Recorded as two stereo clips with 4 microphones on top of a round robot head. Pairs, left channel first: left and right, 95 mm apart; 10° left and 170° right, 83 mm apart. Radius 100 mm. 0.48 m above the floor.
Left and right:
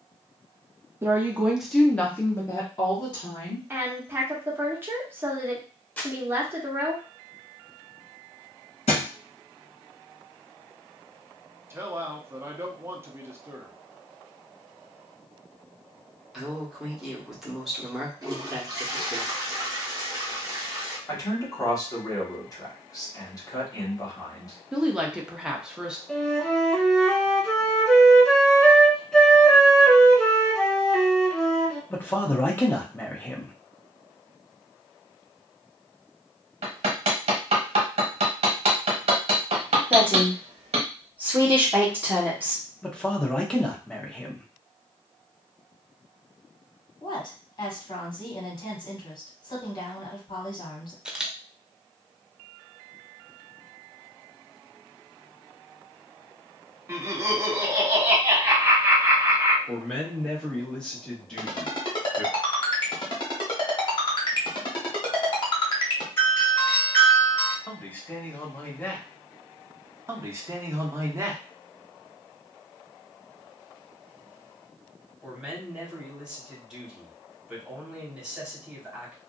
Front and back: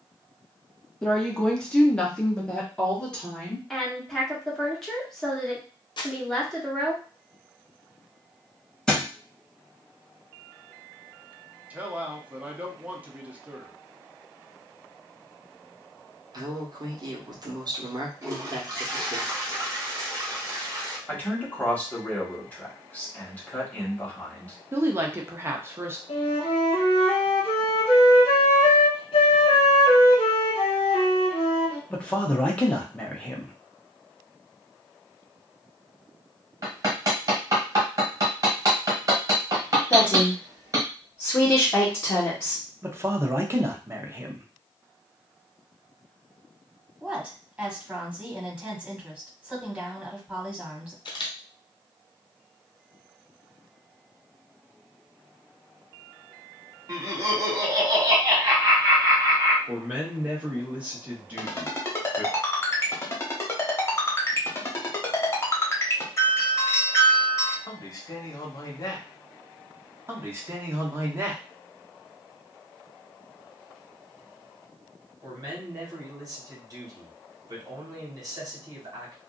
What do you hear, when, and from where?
1.0 s a woman speaking: 60° right, 1.0 m; by 3.6 s 90° left, 1.5 m
3.7 s a woman speaking: 60° right, 1.2 m
6.0 s crumpling: 20° left, 0.9 m
8.9 s a thud: 95° left, 1.2 m
11.7 s a man speaking: 115° right, 0.9 m
16.3 s a man speaking: straight behind, 1.3 m
18.2 s a toilet flushing: 130° right, 1.1 m
21.1 s a man speaking: 70° left, 1.6 m
24.7 s a woman speaking: 165° right, 0.7 m
26.1 s a flute: 5° left, 0.9 m
31.9 s a man speaking: 65° left, 0.8 m
36.6 s hammering: 110° right, 0.9 m
39.9 s a woman speaking: 35° right, 1.3 m
42.8 s a man speaking: 160° left, 0.8 m
47.0 s a woman speaking: 120° left, 1.9 m
51.0 s a camera shutter: 10° right, 0.7 m
56.9 s laughter: 145° right, 1.5 m
59.7 s a man speaking: 155° left, 1.2 m
61.4 s a ringtone: 65° left, 1.3 m
66.2 s a doorbell: 35° left, 1.8 m
67.7 s a man speaking: 25° left, 1.2 m
70.1 s a man speaking: 130° right, 0.9 m
75.2 s a man speaking: 170° right, 1.7 m